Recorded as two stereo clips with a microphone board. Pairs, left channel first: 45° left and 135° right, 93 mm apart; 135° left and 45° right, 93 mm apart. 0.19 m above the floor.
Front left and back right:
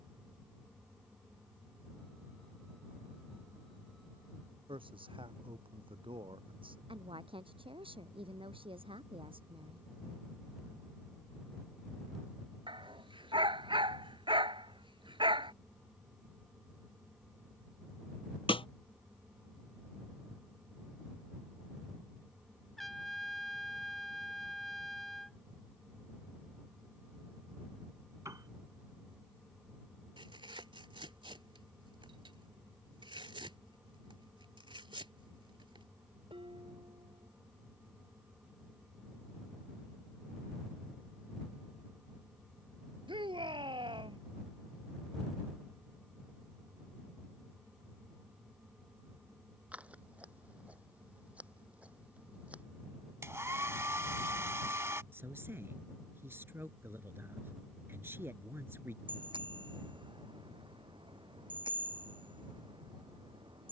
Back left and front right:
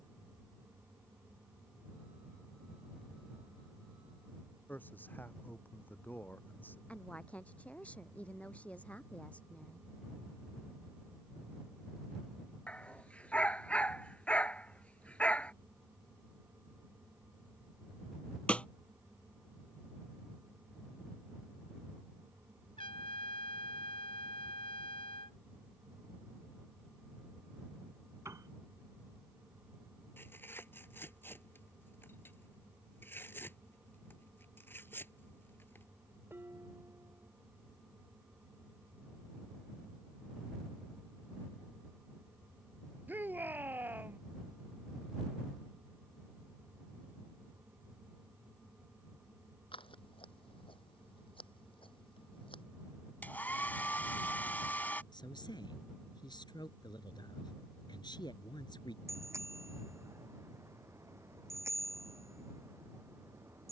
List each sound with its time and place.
4.7 s a man speaking: 155° right
6.9 s a woman speaking: 150° right
12.7 s a dog barking: 150° right
18.5 s a snare drum: 60° left
22.8 s a trumpet: 135° left
28.2 s a piano: 90° right
30.2 s tearing paper: 160° right
36.3 s dishes clattering: 110° right
43.1 s a shout: 115° right
49.7 s scissors: 150° left
53.2 s a hair dryer: 170° right
55.1 s a woman speaking: 165° left
59.1 s a bicycle bell: 105° right